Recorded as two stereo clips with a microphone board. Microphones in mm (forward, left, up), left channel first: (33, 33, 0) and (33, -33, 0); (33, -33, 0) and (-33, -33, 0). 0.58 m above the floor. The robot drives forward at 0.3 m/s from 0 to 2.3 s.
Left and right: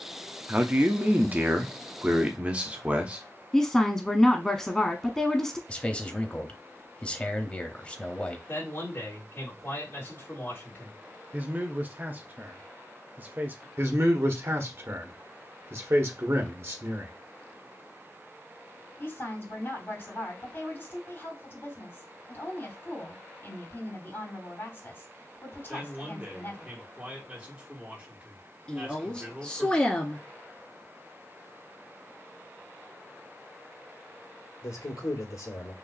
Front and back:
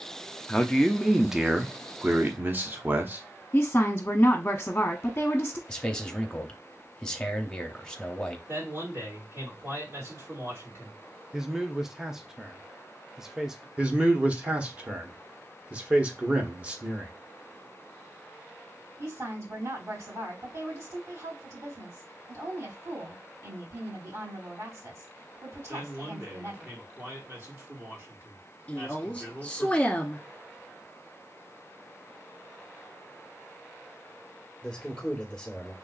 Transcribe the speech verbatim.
How do you mean, dear? Queried Missus West. These signs were not works of art, but they were distinct. His face is wrinkled. His hair and beard are snow white. Then one day came a quiet message from Washington. His mood was taciturn. His face. His mood was taciturn. His face grim and sneering. These signs were not works of art, but they were distinctly helpful to business, and only a fool, in the opinion of the Honorable Erastus, would protest against the method. Then one day came a quiet message from Washington. Eels swim! This concluded the ceremony.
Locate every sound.
0.5 s a man speaking: 55° right, 0.6 m; by 3.2 s 145° right, 0.7 m
3.5 s a woman speaking: 15° left, 0.7 m
5.7 s a man speaking: 60° left, 0.7 m
8.5 s a man speaking: 145° left, 2.5 m
11.3 s a man speaking: 105° right, 0.7 m
13.8 s a man speaking: 115° right, 0.9 m
19.0 s a woman speaking: 140° left, 3 m
25.7 s a man speaking: 150° right, 1.8 m
28.7 s a woman speaking: 40° left, 1.0 m
34.6 s a man speaking: 85° left, 2 m